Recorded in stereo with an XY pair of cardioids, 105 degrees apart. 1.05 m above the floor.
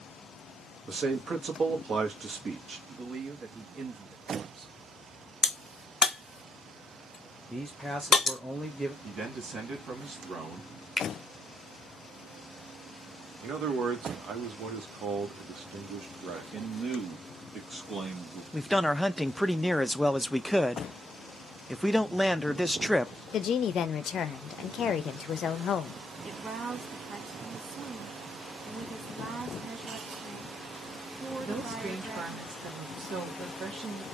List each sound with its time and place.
0.9 s a man speaking: 50° right, 1.3 m
2.9 s a man speaking: 45° right, 1.4 m
5.4 s a crack: 25° left, 0.8 m
7.5 s a man speaking: straight ahead, 1.1 m
9.0 s a man speaking: 70° right, 1.9 m
11.0 s a finger snap: 20° left, 0.7 m
13.4 s a man speaking: 70° right, 1.2 m
16.5 s a man speaking: 30° right, 1.7 m
18.5 s a man speaking: straight ahead, 0.5 m
23.3 s a woman speaking: 55° left, 0.6 m
26.2 s a woman speaking: 50° right, 2.5 m
31.4 s a woman speaking: 70° right, 1.5 m